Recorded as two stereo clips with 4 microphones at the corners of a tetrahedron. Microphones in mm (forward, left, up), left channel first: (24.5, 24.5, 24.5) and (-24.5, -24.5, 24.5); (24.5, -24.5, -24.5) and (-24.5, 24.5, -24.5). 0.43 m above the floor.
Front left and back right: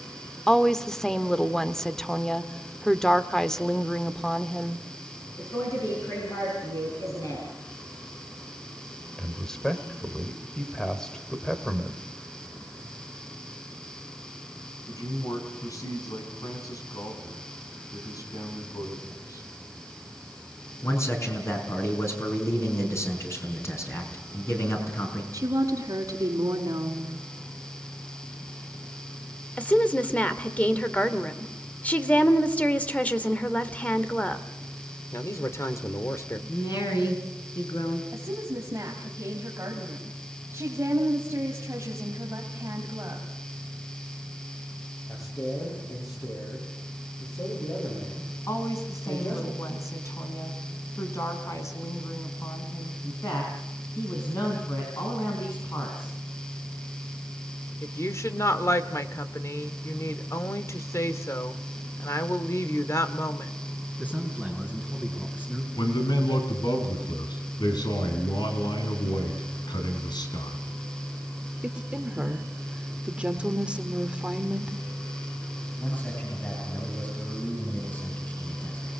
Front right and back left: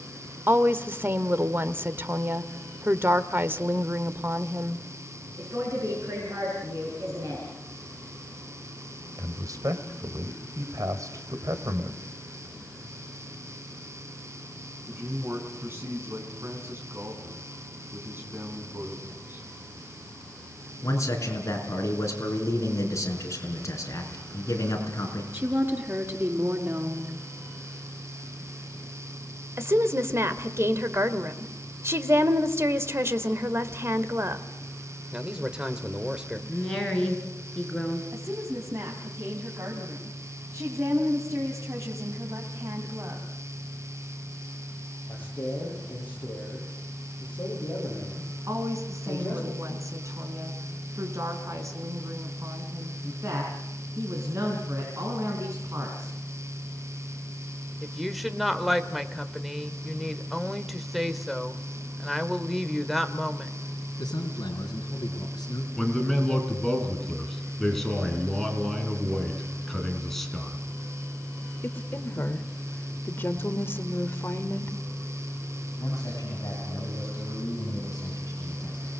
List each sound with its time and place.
0.5 s a woman speaking: 125° left, 1.0 m
5.4 s a woman speaking: 90° left, 5.5 m
9.2 s a man speaking: 125° left, 1.9 m
14.9 s a man speaking: 80° left, 4.5 m
20.8 s a man speaking: 5° right, 4.5 m
25.3 s a woman speaking: 175° right, 5 m
29.6 s a woman speaking: 110° left, 1.3 m
35.1 s a man speaking: 65° left, 1.5 m
36.5 s a woman speaking: 35° left, 5 m
38.1 s a woman speaking: 175° left, 3 m
45.1 s a man speaking: 15° left, 9.5 m
48.5 s a woman speaking: 90° left, 3.5 m
53.0 s a man speaking: 90° left, 4 m
57.8 s a woman speaking: 45° left, 1.2 m
64.0 s a man speaking: 25° right, 3 m
65.8 s a man speaking: 40° left, 3.5 m
71.6 s a woman speaking: 70° right, 1.4 m
75.8 s a man speaking: 20° right, 7.5 m